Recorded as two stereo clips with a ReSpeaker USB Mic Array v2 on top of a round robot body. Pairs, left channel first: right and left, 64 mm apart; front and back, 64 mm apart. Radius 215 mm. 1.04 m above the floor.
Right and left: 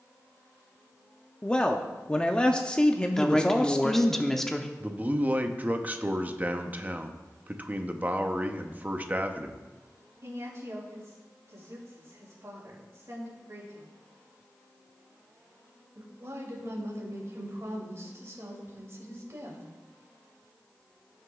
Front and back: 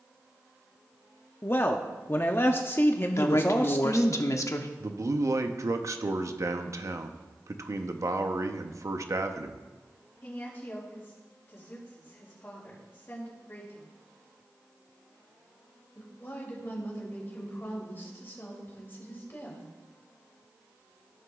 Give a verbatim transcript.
Well, when I last seed him, he was Direct all yours steamed. to Mister The Blue Light drugstore's downtown, between the Bowery and First Avenue. King Antiochus to Zeuxis his father send greeting. But why did my mother make him promise to sell the place at his death?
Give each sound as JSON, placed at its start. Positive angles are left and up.
{"t": 1.4, "sound": "a man speaking", "azimuth_deg": -25, "distance_m": 0.8}
{"t": 3.2, "sound": "a woman speaking", "azimuth_deg": -5, "distance_m": 1.0}
{"t": 4.8, "sound": "a man speaking", "azimuth_deg": 150, "distance_m": 0.8}
{"t": 10.2, "sound": "a woman speaking", "azimuth_deg": 55, "distance_m": 5.0}
{"t": 15.9, "sound": "a woman speaking", "azimuth_deg": 55, "distance_m": 2.5}